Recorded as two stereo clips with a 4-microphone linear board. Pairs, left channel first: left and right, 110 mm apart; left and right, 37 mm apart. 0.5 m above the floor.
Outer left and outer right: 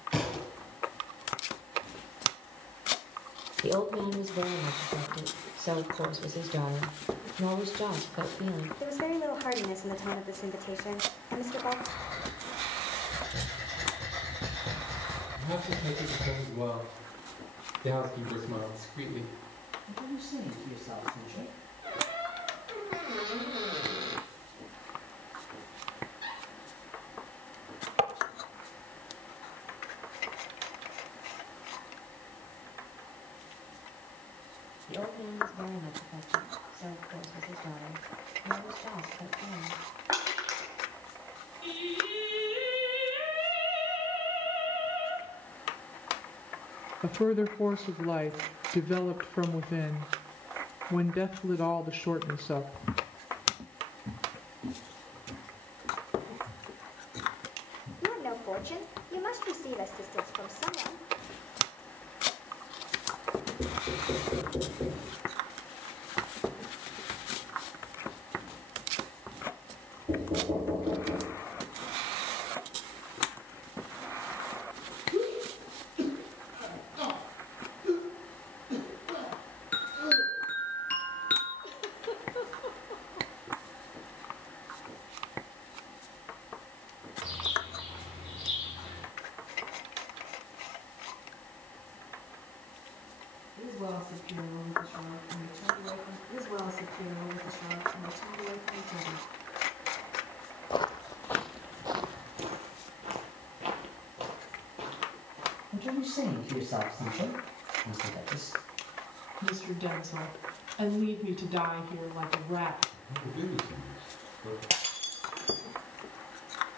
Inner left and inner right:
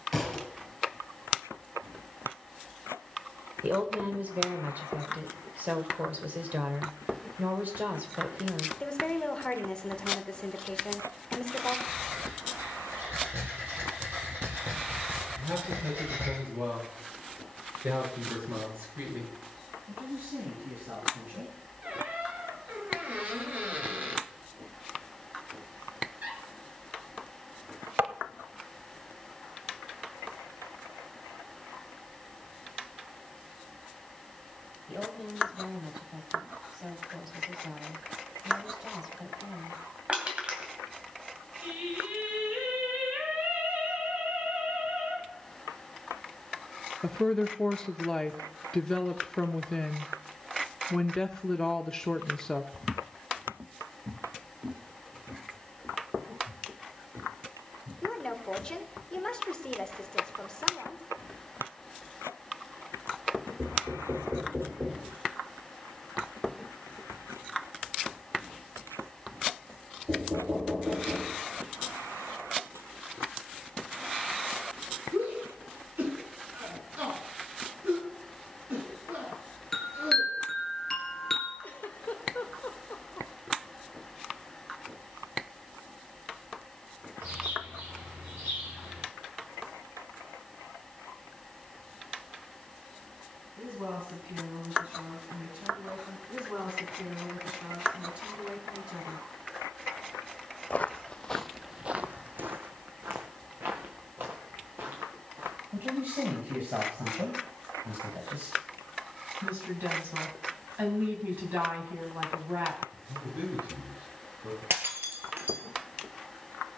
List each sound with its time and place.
0.1 s a thud: centre (ahead or behind), 4.5 m
3.6 s a woman speaking: 55° right (ahead or behind), 2 m
8.8 s a woman speaking: 25° left (ahead or behind), 1.7 m
11.9 s breathing: 75° right (ahead or behind), 6.5 m
15.4 s a man speaking: 80° right, 7.5 m
19.9 s a man speaking: 80° right, 7 m
21.8 s a squeak: 45° right (ahead or behind), 2.5 m
28.0 s tapping: 85° right, 0.7 m
34.9 s a woman speaking: 10° right (ahead or behind), 3 m
40.1 s crushing: 30° right (ahead or behind), 2.5 m
41.6 s singing: 60° right (ahead or behind), 5.5 m
47.0 s a woman speaking: 10° left (ahead or behind), 0.7 m
52.7 s footsteps: 30° left (ahead or behind), 0.5 m; by 58.8 s 65° right (ahead or behind), 8 m
58.0 s a woman speaking: 20° left (ahead or behind), 1.8 m
63.6 s knocking: 25° right (ahead or behind), 1.3 m
70.1 s knocking: 75° right (ahead or behind), 6 m
75.1 s a shout: 75° right (ahead or behind), 6 m
79.7 s a chime: 15° left (ahead or behind), 2 m
81.6 s a giggle: 55° left (ahead or behind), 1.4 m
87.2 s a bird: 85° right, 8 m
93.6 s a woman speaking: 60° right (ahead or behind), 4 m
96.3 s a woman speaking: 30° right (ahead or behind), 4.5 m
100.7 s footsteps: 45° left (ahead or behind), 1.1 m; by 105.6 s 75° right (ahead or behind), 4 m
105.7 s a man speaking: 70° right (ahead or behind), 2.5 m
109.4 s a woman speaking: 70° right (ahead or behind), 4 m
112.9 s a man speaking: 60° right (ahead or behind), 6.5 m
114.7 s breaking glass: 80° right, 1.6 m